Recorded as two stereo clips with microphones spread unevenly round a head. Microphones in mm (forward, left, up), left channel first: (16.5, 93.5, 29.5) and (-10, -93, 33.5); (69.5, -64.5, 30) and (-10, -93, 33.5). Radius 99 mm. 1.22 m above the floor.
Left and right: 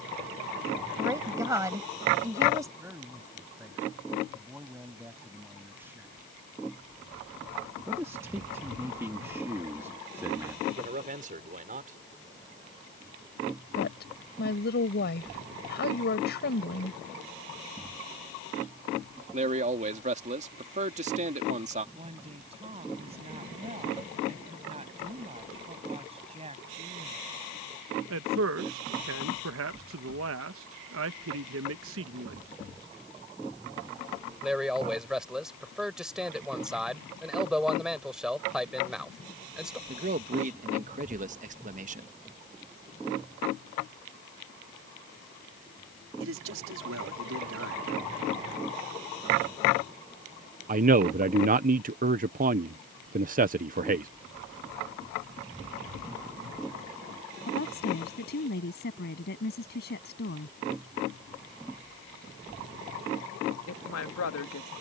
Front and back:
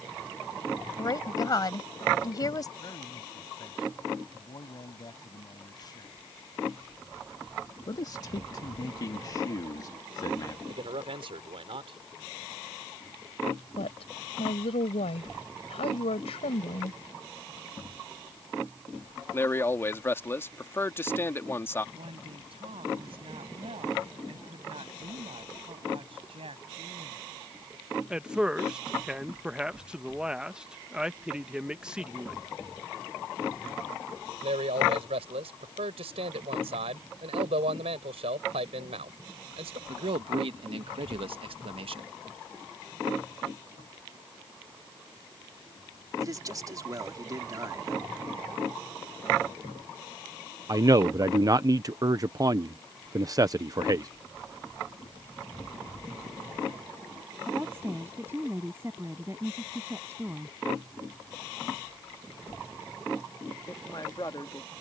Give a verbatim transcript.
Great God, you hear this? Very interesting fact. A boy ran back to the miner's shack. What is Take-Two making shoes? Said Matt. You've got a rough answer, do I not? But, my little wife, how you are trembling. Larry, always restless, preferred to stand at one side. One day Tom was not well and could not do much but watch Jack dream. At first, and perhaps to the last, I pitied him exceedingly. Larry, always restless, preferred to stand at one side, an elbow on the mantel shelf, pipe in mouth. And st- the girl breathed an incredulous exclamation. It is just as well he did die. I know, but I do not need to urge upon you the necessity for haste. Upstairs, the two ladies separated at Missus Pichette's door. If my brother gets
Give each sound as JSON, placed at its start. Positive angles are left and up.
{"t": 1.0, "sound": "a woman speaking", "azimuth_deg": -25}
{"t": 2.8, "sound": "a man speaking", "azimuth_deg": -20}
{"t": 7.9, "sound": "a man speaking", "azimuth_deg": -20}
{"t": 10.7, "sound": "a man speaking", "azimuth_deg": -150}
{"t": 13.8, "sound": "a woman speaking", "azimuth_deg": 40}
{"t": 19.3, "sound": "a man speaking", "azimuth_deg": -45}
{"t": 21.9, "sound": "a woman speaking", "azimuth_deg": -160}
{"t": 28.1, "sound": "a man speaking", "azimuth_deg": -80}
{"t": 34.4, "sound": "a man speaking", "azimuth_deg": 175}
{"t": 39.9, "sound": "a man speaking", "azimuth_deg": -150}
{"t": 46.2, "sound": "a man speaking", "azimuth_deg": -115}
{"t": 50.7, "sound": "a man speaking", "azimuth_deg": -130}
{"t": 57.5, "sound": "a woman speaking", "azimuth_deg": 120}
{"t": 63.7, "sound": "a woman speaking", "azimuth_deg": 90}